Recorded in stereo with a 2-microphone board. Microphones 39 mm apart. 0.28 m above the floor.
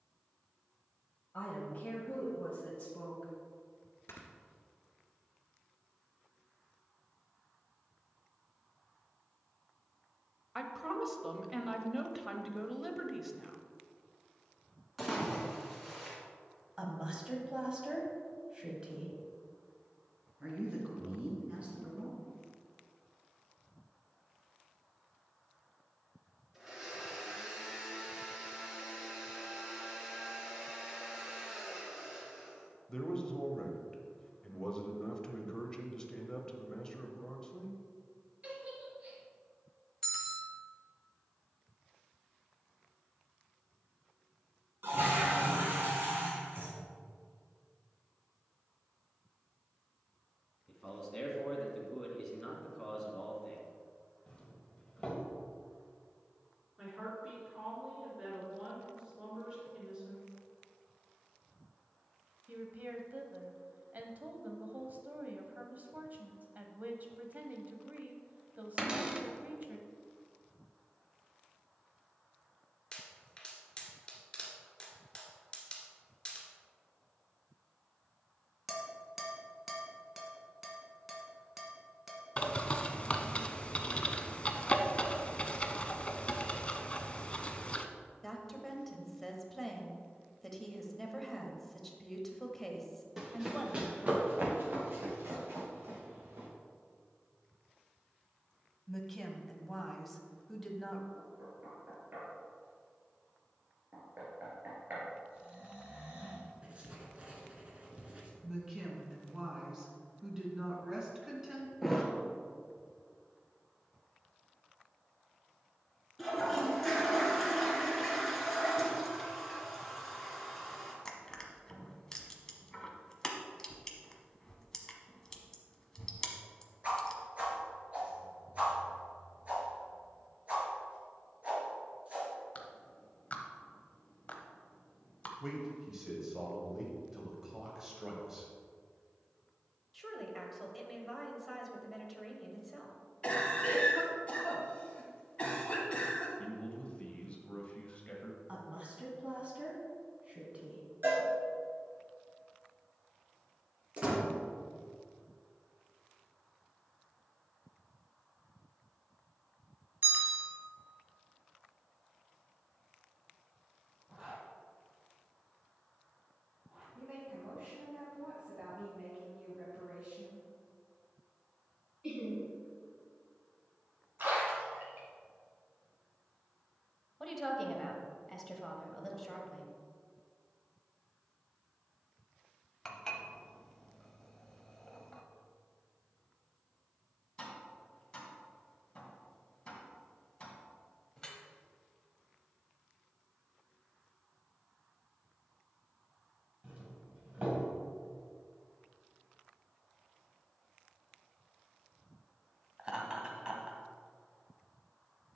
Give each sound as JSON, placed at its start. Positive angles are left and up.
{"t": 1.3, "sound": "a woman speaking", "side_deg": 35, "distance_m": 1.8}
{"t": 4.1, "sound": "snoring", "side_deg": 80, "distance_m": 1.5}
{"t": 10.6, "sound": "a woman speaking", "side_deg": -5, "distance_m": 0.9}
{"t": 15.0, "sound": "a splash", "side_deg": 0, "distance_m": 3.0}
{"t": 16.8, "sound": "a woman speaking", "side_deg": -20, "distance_m": 1.8}
{"t": 20.4, "sound": "a man speaking", "side_deg": -35, "distance_m": 3.5}
{"t": 26.5, "sound": "a blender", "side_deg": -10, "distance_m": 3.0}
{"t": 32.9, "sound": "a man speaking", "side_deg": 20, "distance_m": 1.1}
{"t": 38.4, "sound": "a giggle", "side_deg": -35, "distance_m": 2.5}
{"t": 40.0, "sound": "a bell", "side_deg": 10, "distance_m": 1.8}
{"t": 44.8, "sound": "a toilet flushing", "side_deg": -65, "distance_m": 2.0}
{"t": 50.7, "sound": "a man speaking", "side_deg": 10, "distance_m": 2.5}
{"t": 54.3, "sound": "a doorbell", "side_deg": 20, "distance_m": 1.9}
{"t": 56.8, "sound": "a woman speaking", "side_deg": -20, "distance_m": 4.0}
{"t": 62.5, "sound": "a woman speaking", "side_deg": -45, "distance_m": 1.2}
{"t": 68.8, "sound": "a cupboard door", "side_deg": -20, "distance_m": 1.1}
{"t": 72.9, "sound": "a pop", "side_deg": 20, "distance_m": 1.9}
{"t": 78.7, "sound": "dishes clattering", "side_deg": -5, "distance_m": 1.9}
{"t": 82.4, "sound": "a bird", "side_deg": 30, "distance_m": 0.6}
{"t": 88.2, "sound": "a woman speaking", "side_deg": 5, "distance_m": 1.2}
{"t": 93.2, "sound": "running footsteps", "side_deg": -10, "distance_m": 2.5}
{"t": 98.9, "sound": "a woman speaking", "side_deg": 5, "distance_m": 1.3}
{"t": 101.2, "sound": "knocking", "side_deg": -55, "distance_m": 3.0}
{"t": 105.3, "sound": "snoring", "side_deg": -30, "distance_m": 3.0}
{"t": 106.6, "sound": "writing", "side_deg": -30, "distance_m": 1.8}
{"t": 108.4, "sound": "a woman speaking", "side_deg": -15, "distance_m": 2.5}
{"t": 111.8, "sound": "a thud", "side_deg": 0, "distance_m": 1.4}
{"t": 116.2, "sound": "a toilet flushing", "side_deg": 0, "distance_m": 2.0}
{"t": 121.0, "sound": "crushing", "side_deg": 15, "distance_m": 1.2}
{"t": 126.8, "sound": "a whoosh", "side_deg": -35, "distance_m": 3.0}
{"t": 132.6, "sound": "a clap", "side_deg": 35, "distance_m": 1.1}
{"t": 135.4, "sound": "a man speaking", "side_deg": -10, "distance_m": 1.8}
{"t": 139.9, "sound": "a woman speaking", "side_deg": 0, "distance_m": 1.5}
{"t": 143.2, "sound": "a cough", "side_deg": 30, "distance_m": 2.5}
{"t": 146.4, "sound": "a man speaking", "side_deg": 30, "distance_m": 1.5}
{"t": 148.5, "sound": "a woman speaking", "side_deg": -35, "distance_m": 2.5}
{"t": 151.0, "sound": "a cowbell", "side_deg": -65, "distance_m": 3.5}
{"t": 154.0, "sound": "a door slam", "side_deg": -35, "distance_m": 3.0}
{"t": 160.0, "sound": "a bell", "side_deg": -55, "distance_m": 1.3}
{"t": 164.1, "sound": "a zipper", "side_deg": -30, "distance_m": 3.5}
{"t": 166.9, "sound": "a woman speaking", "side_deg": -35, "distance_m": 1.8}
{"t": 172.0, "sound": "laughter", "side_deg": -20, "distance_m": 3.0}
{"t": 174.2, "sound": "a splash", "side_deg": -55, "distance_m": 3.5}
{"t": 177.2, "sound": "a woman speaking", "side_deg": 5, "distance_m": 1.5}
{"t": 182.8, "sound": "dishes clattering", "side_deg": 15, "distance_m": 1.1}
{"t": 187.4, "sound": "tapping", "side_deg": 25, "distance_m": 2.5}
{"t": 191.2, "sound": "dripping", "side_deg": 20, "distance_m": 1.2}
{"t": 196.6, "sound": "a doorbell", "side_deg": -35, "distance_m": 2.5}
{"t": 202.8, "sound": "laughter", "side_deg": -20, "distance_m": 1.8}